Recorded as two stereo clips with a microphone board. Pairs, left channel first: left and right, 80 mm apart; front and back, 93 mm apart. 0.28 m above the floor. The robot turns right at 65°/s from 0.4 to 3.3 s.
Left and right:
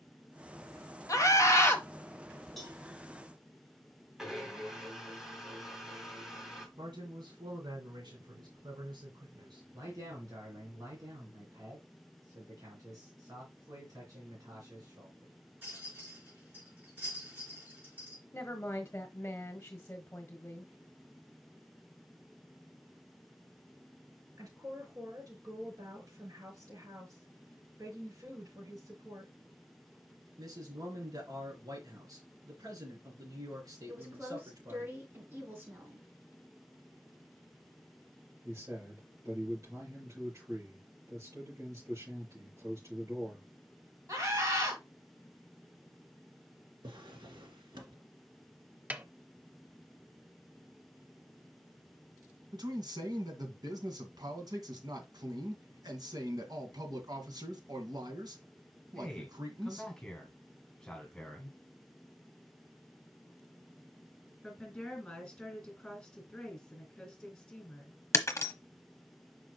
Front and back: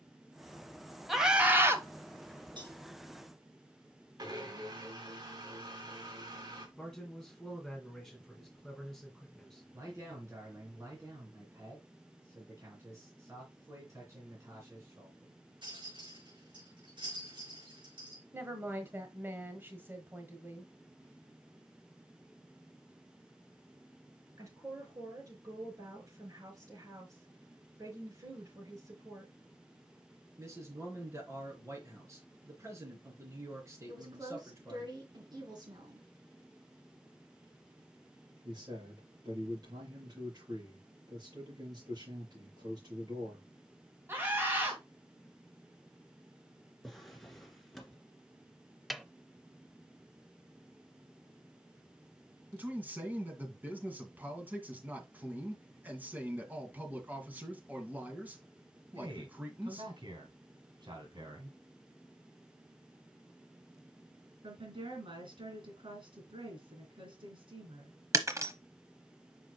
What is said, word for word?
Ah! Barton was full of admiration for his cleverness and quickness. "Lie down, darling, lie down, my pet," said the Countess, softly touching Natásha's shoulder. "Never mind that man," she said pointedly. And poor Horace would go about from house to house, begging food for his support. Missus Norman de R. Whitehouse, the president of the New York State Women's Suffrage Party. It was close, dirty, and evil-smelling. He said that he would tie him to a tree that stood against the shanty close to the door. Ah! Between saying that the business of politics is not clean and saying that all public officers are liars, like hey, the Cretans. Come back here, shouted Perrin. From Pendermai started to cross to Thrace in a coasting steamer.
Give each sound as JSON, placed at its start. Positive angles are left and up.
{"t": 1.1, "sound": "a scream", "azimuth_deg": 95, "distance_m": 1.4}
{"t": 2.6, "sound": "a cowbell", "azimuth_deg": 180, "distance_m": 2.5}
{"t": 4.2, "sound": "a blender", "azimuth_deg": -170, "distance_m": 2.0}
{"t": 6.8, "sound": "a man speaking", "azimuth_deg": -85, "distance_m": 3.0}
{"t": 9.7, "sound": "a man speaking", "azimuth_deg": -125, "distance_m": 3.0}
{"t": 15.6, "sound": "a rattle", "azimuth_deg": -155, "distance_m": 5.0}
{"t": 18.3, "sound": "a woman speaking", "azimuth_deg": 145, "distance_m": 1.3}
{"t": 24.4, "sound": "a woman speaking", "azimuth_deg": -130, "distance_m": 5.0}
{"t": 30.4, "sound": "a man speaking", "azimuth_deg": -125, "distance_m": 3.5}
{"t": 33.9, "sound": "a woman speaking", "azimuth_deg": -150, "distance_m": 3.5}
{"t": 38.4, "sound": "a man speaking", "azimuth_deg": -140, "distance_m": 5.0}
{"t": 44.1, "sound": "a scream", "azimuth_deg": -120, "distance_m": 2.5}
{"t": 46.8, "sound": "a drawer", "azimuth_deg": -90, "distance_m": 1.6}
{"t": 48.9, "sound": "a snare drum", "azimuth_deg": -95, "distance_m": 0.6}
{"t": 52.5, "sound": "a man speaking", "azimuth_deg": -110, "distance_m": 2.0}
{"t": 59.0, "sound": "a man speaking", "azimuth_deg": 170, "distance_m": 3.0}
{"t": 64.4, "sound": "a woman speaking", "azimuth_deg": 175, "distance_m": 3.5}
{"t": 68.1, "sound": "breaking glass", "azimuth_deg": 135, "distance_m": 1.1}